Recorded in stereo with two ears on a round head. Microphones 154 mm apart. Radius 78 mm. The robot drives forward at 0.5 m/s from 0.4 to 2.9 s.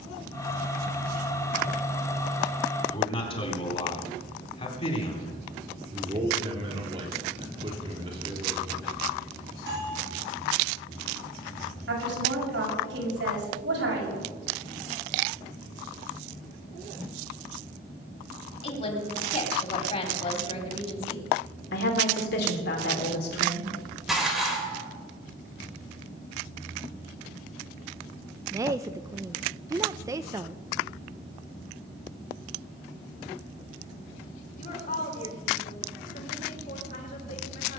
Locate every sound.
2.9 s a man speaking: 35° left (ahead or behind), 3.5 m
5.9 s a man speaking: 30° right (ahead or behind), 3 m
9.7 s a bell: 60° right (ahead or behind), 9.5 m
11.9 s a woman speaking: 70° right (ahead or behind), 6.5 m
18.6 s a woman speaking: 40° left (ahead or behind), 3.5 m
21.7 s a woman speaking: 70° left (ahead or behind), 3.5 m
24.1 s dishes clattering: centre (ahead or behind), 3 m
28.5 s a woman speaking: 20° right (ahead or behind), 0.5 m
34.6 s a woman speaking: 50° left (ahead or behind), 4 m